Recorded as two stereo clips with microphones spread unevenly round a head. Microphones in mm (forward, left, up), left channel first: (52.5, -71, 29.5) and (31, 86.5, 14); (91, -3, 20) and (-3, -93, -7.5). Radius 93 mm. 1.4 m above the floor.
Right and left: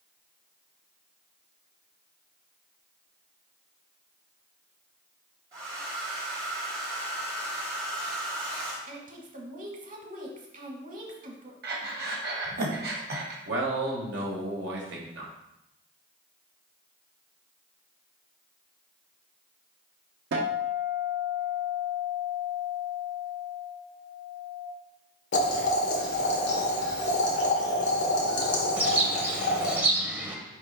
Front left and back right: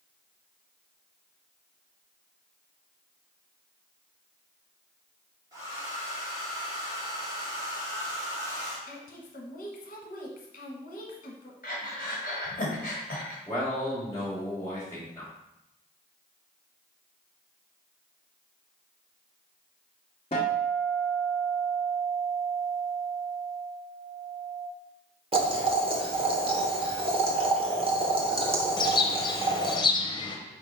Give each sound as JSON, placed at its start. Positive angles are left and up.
{"t": 5.5, "sound": "a hair dryer", "azimuth_deg": 155, "distance_m": 1.1}
{"t": 8.9, "sound": "a woman speaking", "azimuth_deg": 60, "distance_m": 1.2}
{"t": 11.6, "sound": "breathing", "azimuth_deg": 90, "distance_m": 1.1}
{"t": 13.4, "sound": "a man speaking", "azimuth_deg": 120, "distance_m": 1.3}
{"t": 20.3, "sound": "a guitar", "azimuth_deg": 100, "distance_m": 0.7}
{"t": 25.3, "sound": "boiling", "azimuth_deg": -100, "distance_m": 1.1}
{"t": 28.8, "sound": "a bird", "azimuth_deg": 15, "distance_m": 0.6}